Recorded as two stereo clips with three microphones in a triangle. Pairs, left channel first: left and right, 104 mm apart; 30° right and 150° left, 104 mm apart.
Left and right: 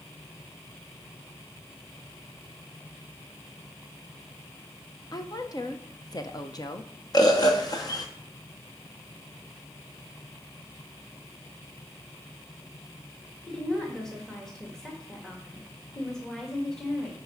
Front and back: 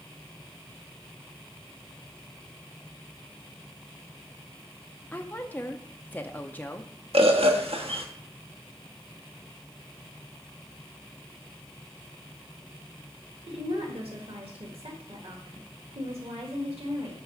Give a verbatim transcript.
I wonder, said Ojo. He did not go so far as to accept that offer. He was wise in his generation.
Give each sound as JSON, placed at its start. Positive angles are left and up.
{"t": 5.1, "sound": "a woman speaking", "azimuth_deg": 40, "distance_m": 0.8}
{"t": 7.1, "sound": "a bird", "azimuth_deg": 140, "distance_m": 1.1}
{"t": 13.5, "sound": "a woman speaking", "azimuth_deg": 175, "distance_m": 1.6}